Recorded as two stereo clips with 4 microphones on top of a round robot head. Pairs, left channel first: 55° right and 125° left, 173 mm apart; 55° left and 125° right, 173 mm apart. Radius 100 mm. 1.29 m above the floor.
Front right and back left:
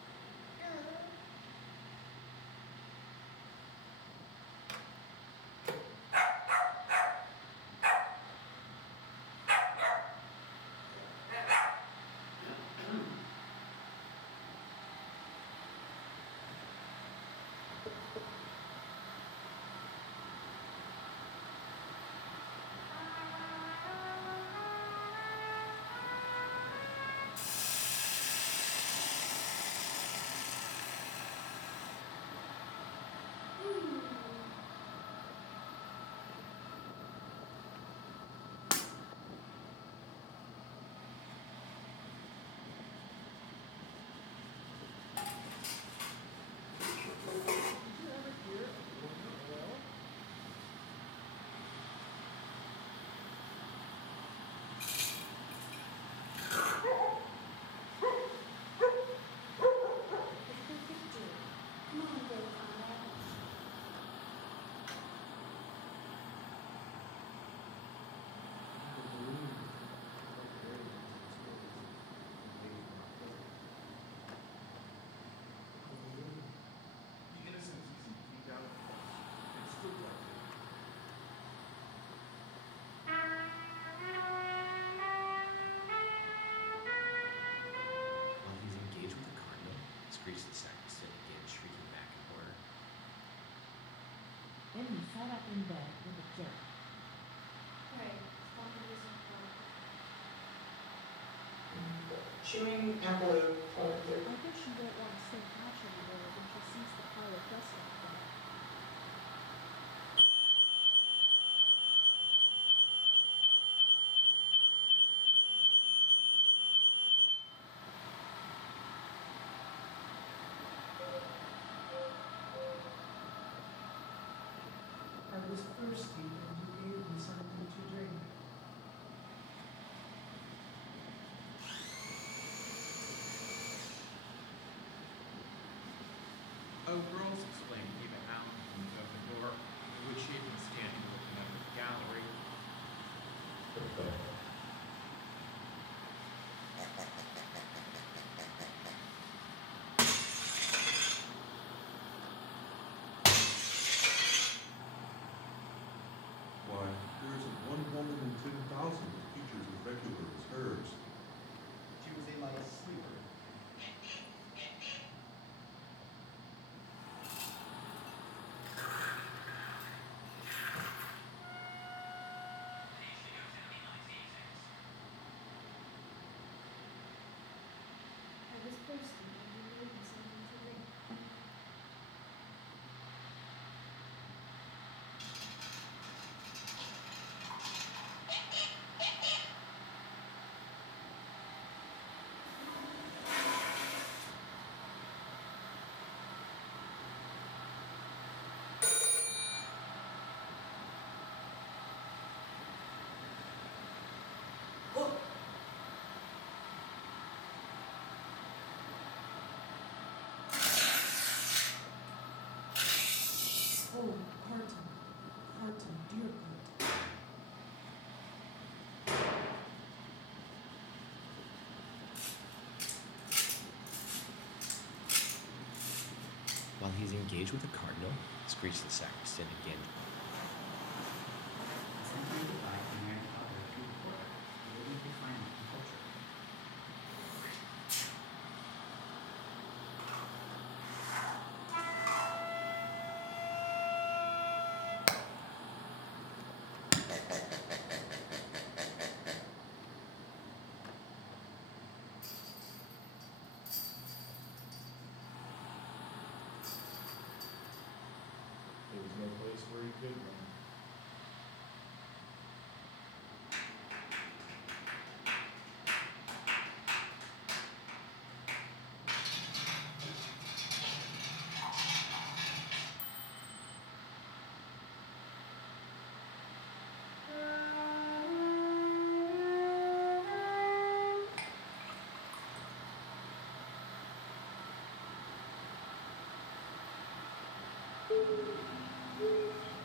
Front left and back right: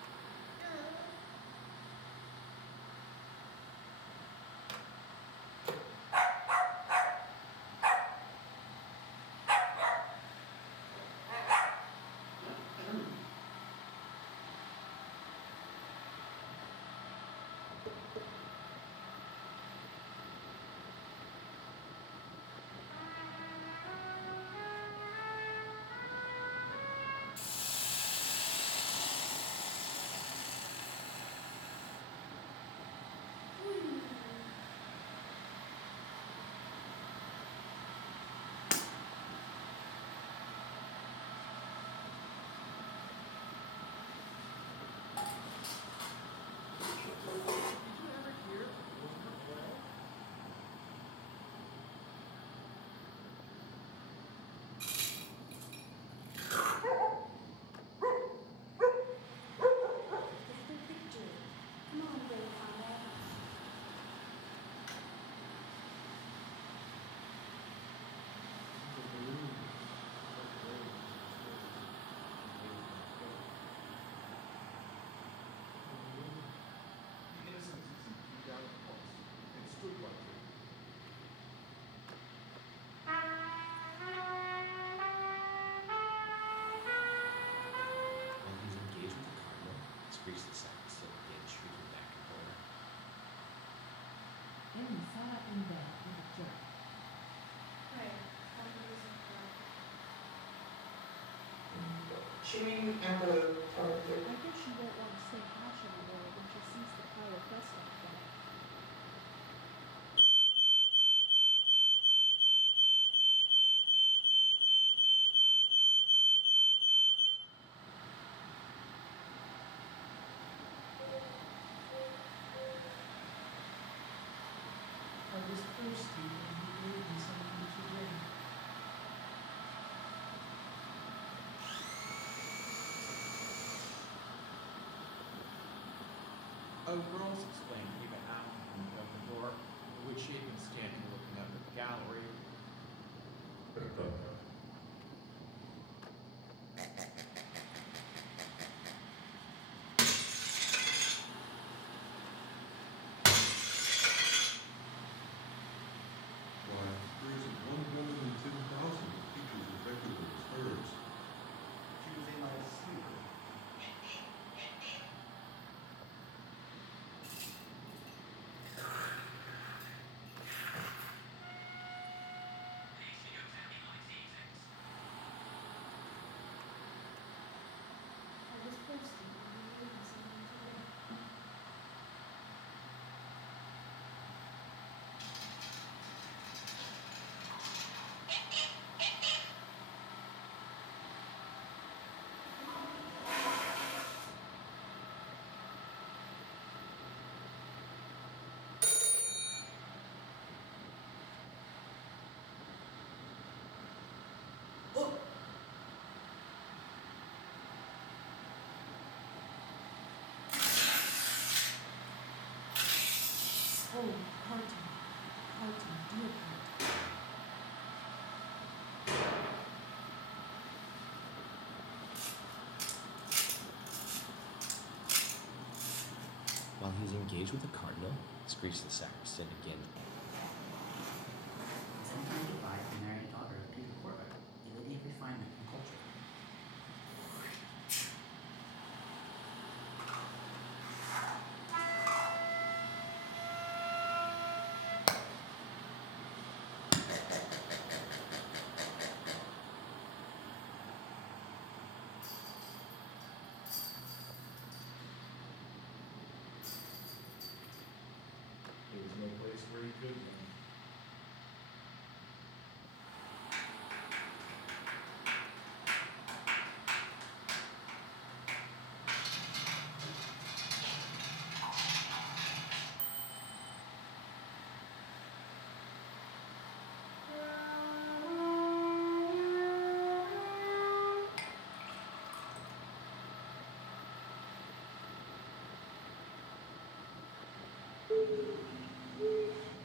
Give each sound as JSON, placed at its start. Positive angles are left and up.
{"t": 0.6, "sound": "a child speaking", "azimuth_deg": -100, "distance_m": 1.2}
{"t": 4.7, "sound": "a microwave", "azimuth_deg": 170, "distance_m": 0.8}
{"t": 6.1, "sound": "a dog barking", "azimuth_deg": 170, "distance_m": 2.5}
{"t": 12.4, "sound": "a cough", "azimuth_deg": -55, "distance_m": 1.9}
{"t": 17.9, "sound": "tapping", "azimuth_deg": -135, "distance_m": 1.3}
{"t": 22.9, "sound": "a trumpet", "azimuth_deg": 25, "distance_m": 1.4}
{"t": 27.4, "sound": "a hiss", "azimuth_deg": -5, "distance_m": 0.6}
{"t": 33.6, "sound": "a child speaking", "azimuth_deg": 25, "distance_m": 3.5}
{"t": 38.7, "sound": "breaking glass", "azimuth_deg": 10, "distance_m": 0.7}
{"t": 45.2, "sound": "dishes clattering", "azimuth_deg": -10, "distance_m": 0.6}
{"t": 47.8, "sound": "a woman speaking", "azimuth_deg": 55, "distance_m": 0.9}
{"t": 54.8, "sound": "a crack", "azimuth_deg": -105, "distance_m": 2.5}
{"t": 56.8, "sound": "a dog barking", "azimuth_deg": -65, "distance_m": 0.9}
{"t": 60.5, "sound": "a woman speaking", "azimuth_deg": -155, "distance_m": 3.5}
{"t": 63.1, "sound": "an explosion", "azimuth_deg": -145, "distance_m": 2.0}
{"t": 64.9, "sound": "a drawer", "azimuth_deg": 40, "distance_m": 3.0}
{"t": 68.8, "sound": "a man speaking", "azimuth_deg": -80, "distance_m": 1.6}
{"t": 75.7, "sound": "a man speaking", "azimuth_deg": -150, "distance_m": 3.5}
{"t": 77.3, "sound": "a man speaking", "azimuth_deg": -40, "distance_m": 1.7}
{"t": 83.1, "sound": "a trumpet", "azimuth_deg": 170, "distance_m": 2.5}
{"t": 88.4, "sound": "a man speaking", "azimuth_deg": -70, "distance_m": 1.1}
{"t": 94.7, "sound": "a woman speaking", "azimuth_deg": 45, "distance_m": 0.7}
{"t": 97.9, "sound": "a woman speaking", "azimuth_deg": -175, "distance_m": 3.5}
{"t": 101.7, "sound": "chewing", "azimuth_deg": -165, "distance_m": 4.5}
{"t": 104.3, "sound": "a woman speaking", "azimuth_deg": -90, "distance_m": 0.5}
{"t": 110.2, "sound": "a fire alarm", "azimuth_deg": 50, "distance_m": 1.8}
{"t": 121.0, "sound": "a bird", "azimuth_deg": 60, "distance_m": 1.7}
{"t": 125.3, "sound": "a woman speaking", "azimuth_deg": -135, "distance_m": 4.0}
{"t": 131.6, "sound": "a blender", "azimuth_deg": -120, "distance_m": 3.5}
{"t": 136.9, "sound": "a woman speaking", "azimuth_deg": -60, "distance_m": 1.4}
{"t": 143.8, "sound": "laughter", "azimuth_deg": -130, "distance_m": 1.9}
{"t": 146.8, "sound": "a squeak", "azimuth_deg": -160, "distance_m": 0.6}
{"t": 150.0, "sound": "breaking glass", "azimuth_deg": -155, "distance_m": 0.7}
{"t": 153.2, "sound": "breaking glass", "azimuth_deg": -110, "distance_m": 3.0}
{"t": 156.7, "sound": "a man speaking", "azimuth_deg": 20, "distance_m": 2.0}
{"t": 162.0, "sound": "a man speaking", "azimuth_deg": -140, "distance_m": 5.0}
{"t": 163.8, "sound": "a squeak", "azimuth_deg": -40, "distance_m": 2.5}
{"t": 167.2, "sound": "a crack", "azimuth_deg": -55, "distance_m": 1.7}
{"t": 171.4, "sound": "a trumpet", "azimuth_deg": -165, "distance_m": 4.5}
{"t": 172.9, "sound": "whispering", "azimuth_deg": -140, "distance_m": 4.0}
{"t": 178.5, "sound": "a woman speaking", "azimuth_deg": -155, "distance_m": 3.0}
{"t": 181.1, "sound": "a guitar", "azimuth_deg": -155, "distance_m": 1.4}
{"t": 185.2, "sound": "dripping", "azimuth_deg": 35, "distance_m": 1.8}
{"t": 188.3, "sound": "a squeak", "azimuth_deg": -125, "distance_m": 0.8}
{"t": 192.5, "sound": "a toilet flushing", "azimuth_deg": -30, "distance_m": 1.8}
{"t": 198.8, "sound": "a phone ringing", "azimuth_deg": -130, "distance_m": 0.9}
{"t": 204.9, "sound": "a shout", "azimuth_deg": -155, "distance_m": 3.5}
{"t": 210.5, "sound": "tearing paper", "azimuth_deg": -140, "distance_m": 5.0}
{"t": 213.9, "sound": "a woman speaking", "azimuth_deg": 175, "distance_m": 1.2}
{"t": 216.8, "sound": "a gunshot", "azimuth_deg": 25, "distance_m": 3.5}
{"t": 222.2, "sound": "a camera shutter", "azimuth_deg": -135, "distance_m": 5.0}
{"t": 226.8, "sound": "a man speaking", "azimuth_deg": -10, "distance_m": 0.5}
{"t": 230.0, "sound": "footsteps", "azimuth_deg": -85, "distance_m": 2.0}
{"t": 231.9, "sound": "a man speaking", "azimuth_deg": 165, "distance_m": 2.0}
{"t": 237.1, "sound": "throat clearing", "azimuth_deg": 5, "distance_m": 3.0}
{"t": 240.0, "sound": "a zipper", "azimuth_deg": 180, "distance_m": 3.5}
{"t": 241.7, "sound": "a flute", "azimuth_deg": -110, "distance_m": 1.3}
{"t": 245.1, "sound": "hammering", "azimuth_deg": -10, "distance_m": 0.7}
{"t": 247.1, "sound": "a squeak", "azimuth_deg": 40, "distance_m": 1.0}
{"t": 252.2, "sound": "a rattle", "azimuth_deg": 35, "distance_m": 3.5}
{"t": 258.9, "sound": "a man speaking", "azimuth_deg": 65, "distance_m": 1.5}
{"t": 263.5, "sound": "a clap", "azimuth_deg": -175, "distance_m": 4.0}
{"t": 269.1, "sound": "dripping", "azimuth_deg": -165, "distance_m": 4.5}
{"t": 273.0, "sound": "a chime", "azimuth_deg": -130, "distance_m": 1.2}
{"t": 277.3, "sound": "a flute", "azimuth_deg": -160, "distance_m": 4.0}
{"t": 281.4, "sound": "a clink", "azimuth_deg": 50, "distance_m": 1.0}
{"t": 288.1, "sound": "a bird", "azimuth_deg": -60, "distance_m": 1.0}